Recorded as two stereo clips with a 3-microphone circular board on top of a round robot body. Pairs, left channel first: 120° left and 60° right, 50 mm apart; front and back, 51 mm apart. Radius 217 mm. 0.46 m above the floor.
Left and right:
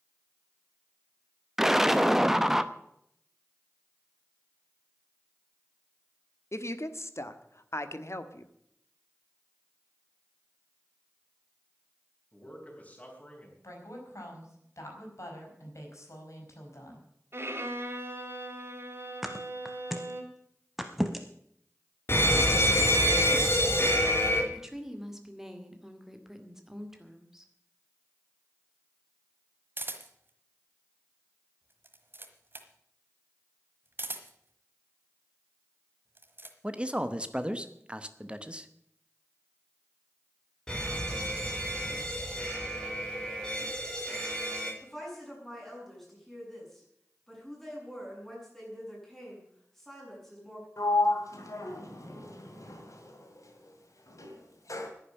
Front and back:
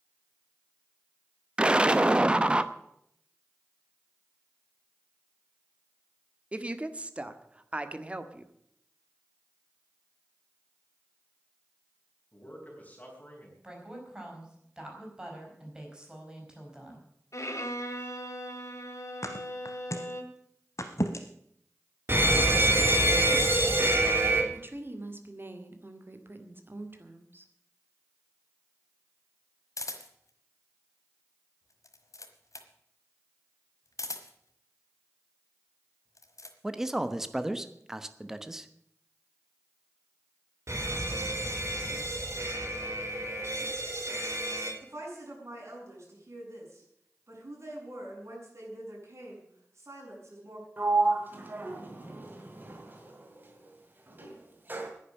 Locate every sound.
1.6 s an explosion: 135° right, 1.2 m
6.5 s a woman speaking: 115° left, 1.6 m
12.3 s a man speaking: 55° left, 4.5 m
13.6 s a woman speaking: 105° left, 5.5 m
17.3 s a violin: 20° right, 2 m
19.2 s a thud: 25° left, 0.7 m
22.1 s a fire alarm: 145° left, 3.5 m
24.5 s a woman speaking: 140° right, 2.5 m
29.8 s a camera shutter: 10° right, 1.3 m
36.6 s a man speaking: 105° right, 1.5 m
40.7 s a fire alarm: 165° right, 5 m
44.8 s a woman speaking: 155° right, 7 m
50.8 s a sliding door: 125° left, 2.5 m